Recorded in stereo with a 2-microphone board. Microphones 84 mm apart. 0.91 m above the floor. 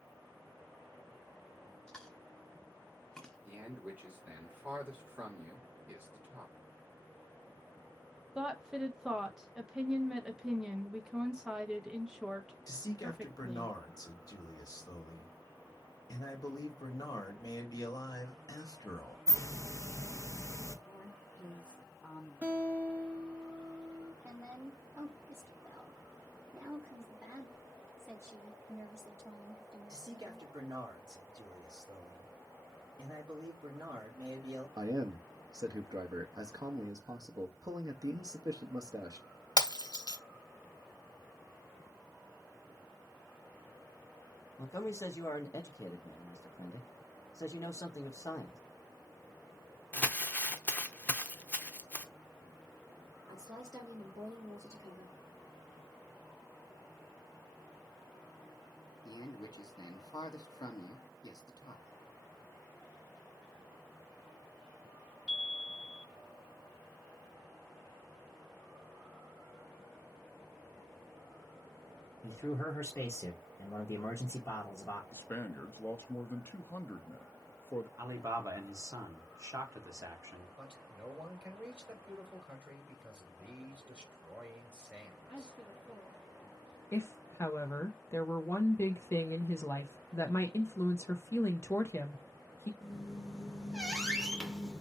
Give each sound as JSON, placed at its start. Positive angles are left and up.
{"t": 1.9, "sound": "chewing", "side_deg": 10, "distance_m": 0.8}
{"t": 3.4, "sound": "a man speaking", "side_deg": -25, "distance_m": 2.0}
{"t": 8.3, "sound": "a woman speaking", "side_deg": -10, "distance_m": 0.8}
{"t": 12.7, "sound": "a man speaking", "side_deg": 55, "distance_m": 1.4}
{"t": 19.3, "sound": "a hiss", "side_deg": 40, "distance_m": 0.9}
{"t": 20.9, "sound": "a woman speaking", "side_deg": 15, "distance_m": 1.3}
{"t": 22.4, "sound": "a guitar", "side_deg": -15, "distance_m": 0.9}
{"t": 24.2, "sound": "a woman speaking", "side_deg": -35, "distance_m": 2.5}
{"t": 29.9, "sound": "a man speaking", "side_deg": -60, "distance_m": 2.5}
{"t": 34.8, "sound": "a man speaking", "side_deg": -55, "distance_m": 1.0}
{"t": 39.6, "sound": "breaking glass", "side_deg": 60, "distance_m": 0.6}
{"t": 44.6, "sound": "a man speaking", "side_deg": 40, "distance_m": 1.0}
{"t": 49.9, "sound": "crumpling", "side_deg": 20, "distance_m": 0.6}
{"t": 53.3, "sound": "a woman speaking", "side_deg": -40, "distance_m": 2.0}
{"t": 59.0, "sound": "a man speaking", "side_deg": 60, "distance_m": 1.0}
{"t": 65.3, "sound": "a chime", "side_deg": -10, "distance_m": 1.4}
{"t": 72.2, "sound": "a man speaking", "side_deg": 30, "distance_m": 1.0}
{"t": 75.1, "sound": "a man speaking", "side_deg": 30, "distance_m": 0.8}
{"t": 78.0, "sound": "a man speaking", "side_deg": -45, "distance_m": 1.2}
{"t": 80.6, "sound": "a man speaking", "side_deg": -25, "distance_m": 2.5}
{"t": 85.3, "sound": "a woman speaking", "side_deg": -15, "distance_m": 1.3}
{"t": 86.9, "sound": "a woman speaking", "side_deg": 35, "distance_m": 0.6}
{"t": 92.8, "sound": "a squeak", "side_deg": -5, "distance_m": 0.9}